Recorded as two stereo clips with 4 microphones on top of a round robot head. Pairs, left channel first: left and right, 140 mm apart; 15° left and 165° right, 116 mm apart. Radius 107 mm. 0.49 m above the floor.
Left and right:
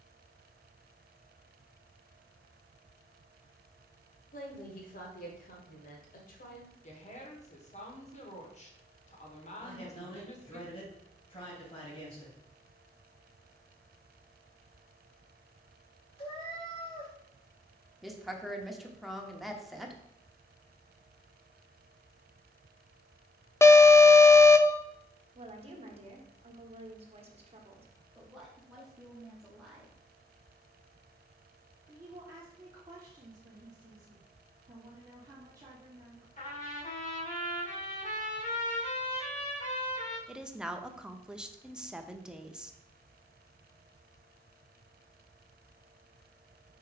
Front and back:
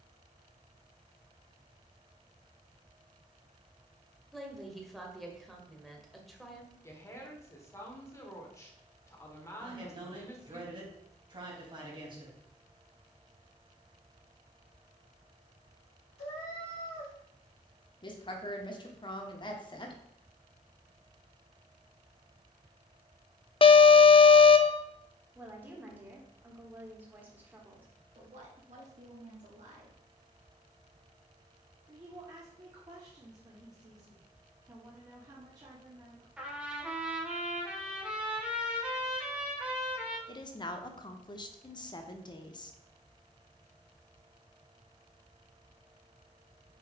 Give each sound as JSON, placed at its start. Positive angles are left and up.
{"t": 4.3, "sound": "a woman speaking", "azimuth_deg": 100, "distance_m": 1.9}
{"t": 6.8, "sound": "a woman speaking", "azimuth_deg": 75, "distance_m": 1.9}
{"t": 9.6, "sound": "a man speaking", "azimuth_deg": 145, "distance_m": 3.0}
{"t": 16.2, "sound": "a cat meowing", "azimuth_deg": 40, "distance_m": 3.5}
{"t": 18.0, "sound": "a woman speaking", "azimuth_deg": 0, "distance_m": 1.2}
{"t": 23.6, "sound": "an alarm", "azimuth_deg": 25, "distance_m": 0.5}
{"t": 25.4, "sound": "a woman speaking", "azimuth_deg": -100, "distance_m": 1.4}
{"t": 28.1, "sound": "a woman speaking", "azimuth_deg": 180, "distance_m": 2.5}
{"t": 31.9, "sound": "a woman speaking", "azimuth_deg": -140, "distance_m": 1.5}
{"t": 36.4, "sound": "a trumpet", "azimuth_deg": 110, "distance_m": 2.0}
{"t": 40.3, "sound": "a woman speaking", "azimuth_deg": -10, "distance_m": 0.8}